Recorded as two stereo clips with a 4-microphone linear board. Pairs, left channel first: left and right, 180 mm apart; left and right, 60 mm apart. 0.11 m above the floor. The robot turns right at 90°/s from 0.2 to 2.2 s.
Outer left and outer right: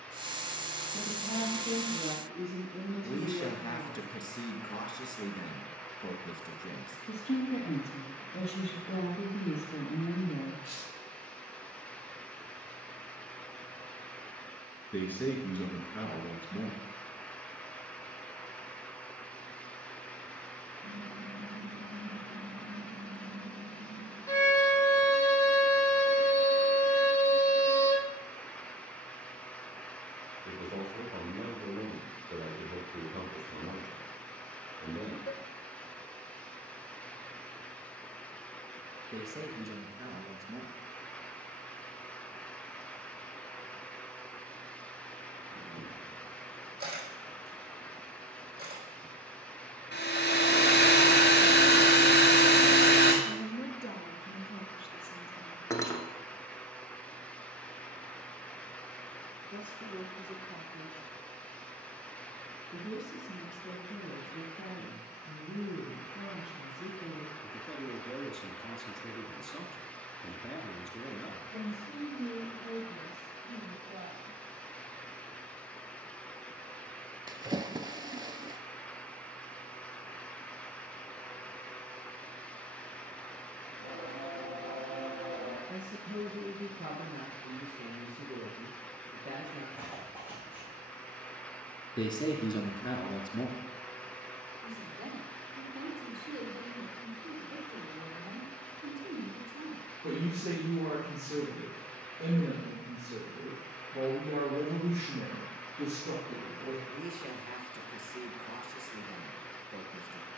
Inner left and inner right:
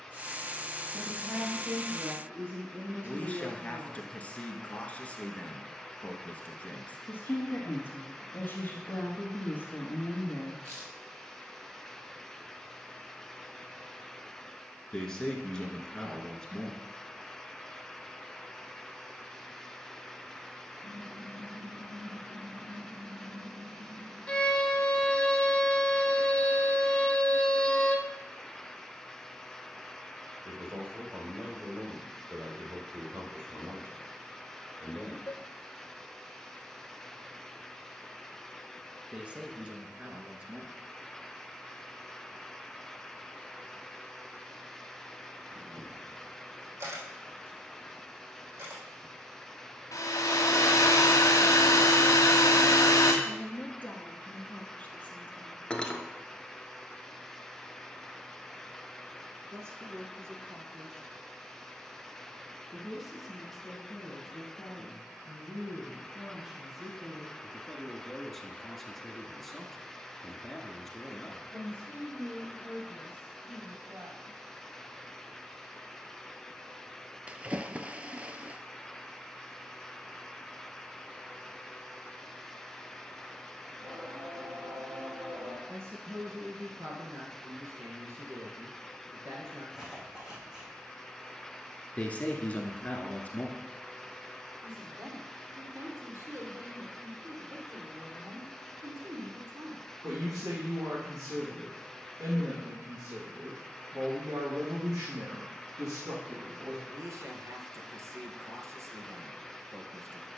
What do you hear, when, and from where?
0.9 s a woman speaking: 120° left, 2.5 m; by 4.0 s 130° right, 2.5 m
3.0 s a man speaking: 25° left (ahead or behind), 1.2 m
7.1 s a woman speaking: 35° left (ahead or behind), 1.8 m
10.6 s a crack: 45° right (ahead or behind), 4.5 m
14.9 s a man speaking: 10° left (ahead or behind), 1.5 m
20.8 s typing on a keyboard: 45° right (ahead or behind), 3 m
24.3 s a violin: 15° left (ahead or behind), 1.0 m
30.4 s a man speaking: 45° right (ahead or behind), 3 m
35.3 s a cowbell: 65° left (ahead or behind), 1.0 m
39.1 s a man speaking: 20° right (ahead or behind), 1.2 m
45.5 s a camera shutter: 55° right (ahead or behind), 3.5 m
49.9 s a hair dryer: 70° left (ahead or behind), 1.9 m
53.2 s a woman speaking: 20° left (ahead or behind), 1.2 m
55.7 s cutlery clinking: 15° left (ahead or behind), 0.8 m
59.5 s a woman speaking: 45° right (ahead or behind), 1.5 m
62.7 s a woman speaking: 5° right (ahead or behind), 2.0 m
67.4 s a man speaking: 5° left (ahead or behind), 1.1 m
71.5 s a woman speaking: 50° right (ahead or behind), 4.5 m
77.3 s a splash: 25° right (ahead or behind), 0.5 m
83.7 s singing: 70° right (ahead or behind), 5 m
85.7 s a man speaking: 45° right (ahead or behind), 1.7 m
89.7 s a zipper: 10° right (ahead or behind), 3.5 m
92.0 s a man speaking: 25° left (ahead or behind), 1.2 m
94.6 s a woman speaking: 55° right (ahead or behind), 3 m
100.0 s a man speaking: 65° right (ahead or behind), 3 m
106.9 s a man speaking: 50° right (ahead or behind), 1.8 m